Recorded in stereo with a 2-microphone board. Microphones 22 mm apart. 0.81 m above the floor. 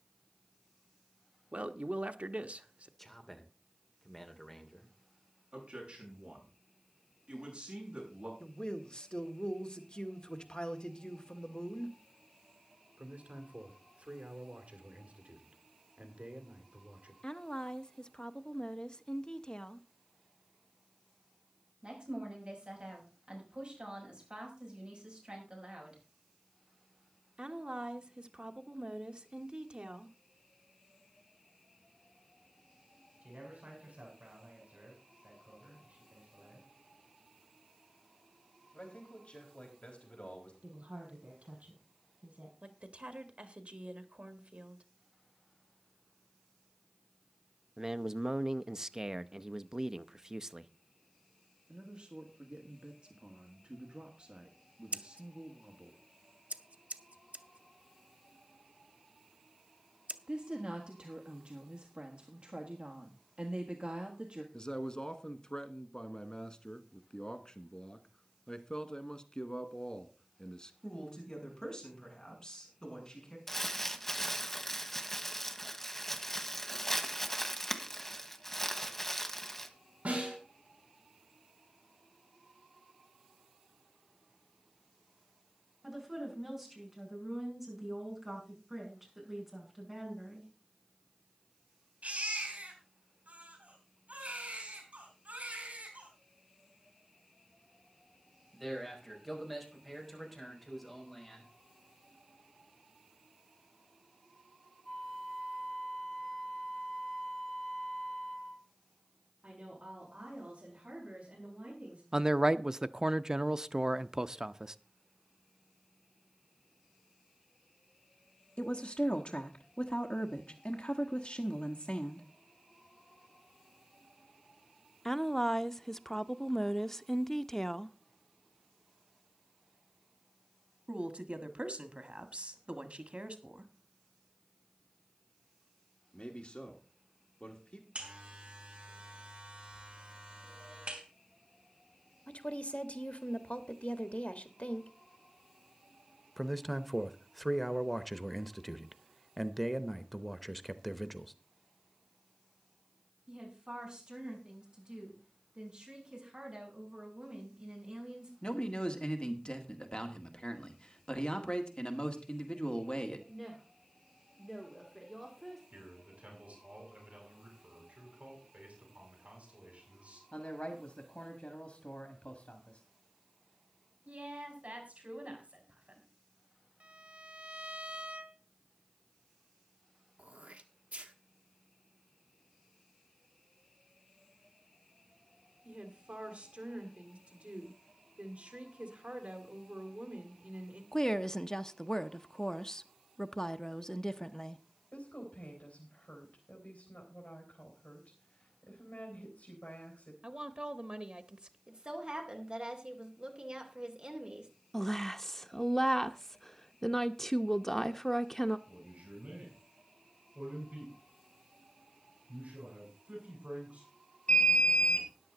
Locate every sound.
1.5 s a man speaking: 70° right (ahead or behind), 0.9 m
3.0 s a man speaking: 15° left (ahead or behind), 2 m
5.5 s a man speaking: 55° right (ahead or behind), 7 m
8.4 s a man speaking: 40° left (ahead or behind), 1.8 m
13.0 s a man speaking: 75° right (ahead or behind), 2.5 m
17.2 s a woman speaking: 40° left (ahead or behind), 0.9 m
21.8 s a woman speaking: 45° right (ahead or behind), 6 m
27.4 s a woman speaking: 45° right (ahead or behind), 1.3 m
33.2 s a man speaking: 80° right, 5.5 m
38.7 s a man speaking: 55° left (ahead or behind), 5 m
40.6 s a woman speaking: 80° right, 7 m
42.6 s a woman speaking: 60° right (ahead or behind), 1.8 m
47.8 s a man speaking: 20° right (ahead or behind), 0.6 m
51.7 s a man speaking: 45° right (ahead or behind), 1.7 m
54.9 s scissors: 75° right (ahead or behind), 0.8 m
60.3 s a woman speaking: 45° right (ahead or behind), 1.6 m
64.5 s a man speaking: 30° left (ahead or behind), 1.4 m
70.8 s a woman speaking: 30° left (ahead or behind), 7 m
73.5 s crumpling: 15° left (ahead or behind), 1.2 m
80.0 s a snare drum: 75° right (ahead or behind), 7.5 m
85.8 s a woman speaking: 10° right (ahead or behind), 6.5 m
92.0 s a baby crying: 90° right, 5 m
98.5 s a man speaking: 5° left (ahead or behind), 5 m
104.8 s a flute: 30° left (ahead or behind), 3.5 m
109.4 s a woman speaking: 60° right (ahead or behind), 6.5 m
112.1 s a man speaking: 25° right (ahead or behind), 0.5 m
118.6 s a woman speaking: 70° left (ahead or behind), 1.1 m
125.0 s a woman speaking: 15° left (ahead or behind), 0.5 m
130.9 s a woman speaking: 60° right (ahead or behind), 1.6 m
136.1 s a man speaking: 55° left (ahead or behind), 1.7 m
137.9 s a buzzer: 55° right (ahead or behind), 3.5 m
142.3 s a woman speaking: 65° left (ahead or behind), 1.4 m
146.4 s a man speaking: 5° left (ahead or behind), 0.8 m
153.3 s a woman speaking: 40° right (ahead or behind), 6.5 m
158.4 s a man speaking: 45° left (ahead or behind), 1.8 m
163.3 s a woman speaking: 5° left (ahead or behind), 2.5 m
165.7 s a man speaking: 70° right (ahead or behind), 7 m
170.3 s a man speaking: 65° left (ahead or behind), 1.9 m
174.1 s a woman speaking: 80° right, 4.5 m
176.8 s a violin: 75° right (ahead or behind), 1.6 m
180.2 s throat clearing: 80° right, 1.2 m
185.7 s a woman speaking: 75° right (ahead or behind), 2.5 m
190.9 s a woman speaking: 25° left (ahead or behind), 0.7 m
194.9 s a woman speaking: 75° left (ahead or behind), 4 m
200.2 s a woman speaking: 55° right (ahead or behind), 1.0 m
201.7 s a woman speaking: 40° right (ahead or behind), 2.5 m
204.7 s a woman speaking: 15° left (ahead or behind), 0.5 m
208.7 s a man speaking: 80° right, 7 m
214.3 s an alarm: 60° left (ahead or behind), 5.5 m